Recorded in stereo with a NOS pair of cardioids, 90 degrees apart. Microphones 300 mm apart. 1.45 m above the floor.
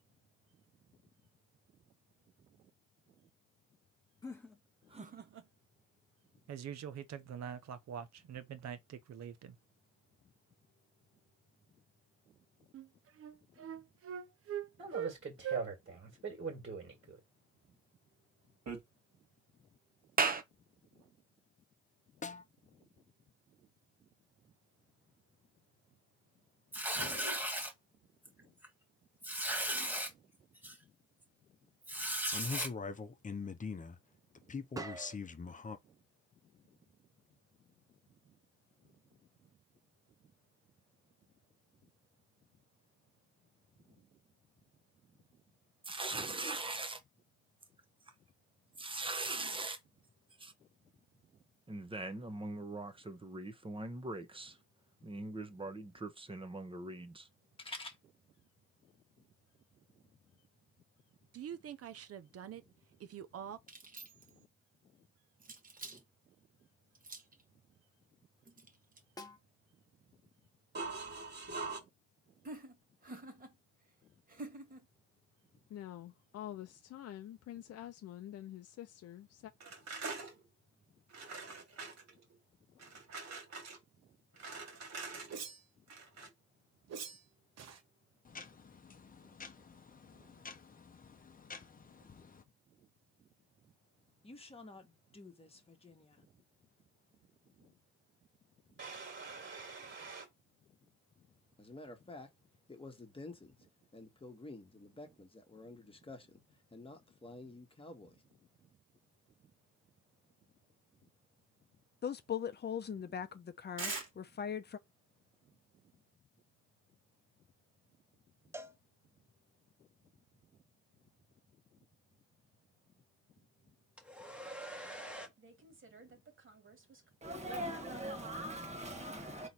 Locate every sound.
4.2 s laughter: 15° left, 0.9 m; by 5.5 s 50° right, 0.8 m
6.5 s a man speaking: 65° right, 0.9 m
12.7 s a flute: 50° right, 0.6 m
14.8 s a man speaking: 40° right, 2 m
18.7 s hammering: 60° right, 1.9 m
20.2 s a clap: 30° right, 0.9 m
22.2 s a snare drum: 25° left, 0.8 m
26.7 s tearing paper: 5° right, 1.8 m
32.3 s a man speaking: 25° left, 0.9 m
34.8 s a gunshot: 10° right, 0.8 m
45.8 s tearing paper: 20° right, 0.7 m
51.7 s a man speaking: 20° right, 1.0 m
57.6 s a rattle: 15° left, 1.3 m
61.3 s a woman speaking: 50° right, 0.7 m
63.7 s keys jangling: 30° right, 1.3 m
69.2 s a snare drum: 15° left, 1.1 m
70.8 s dishes clattering: 35° right, 2.5 m
72.5 s laughter: 30° right, 2.0 m
75.7 s a woman speaking: 60° left, 0.5 m
79.6 s cutlery clinking: 65° right, 1.9 m
85.3 s a whoosh: 55° right, 1.2 m
88.2 s ticking: 30° left, 0.8 m
94.2 s a woman speaking: 20° left, 1.4 m
98.8 s a drawer: 40° right, 2.5 m
101.6 s a man speaking: 20° left, 1.4 m
112.0 s a woman speaking: 35° left, 0.7 m
113.8 s tearing paper: 45° right, 2 m
118.5 s a cowbell: 10° right, 0.6 m
124.0 s a hair dryer: 5° right, 1.4 m
125.4 s a woman speaking: 40° right, 2.5 m
127.2 s a sneeze: 20° right, 1.9 m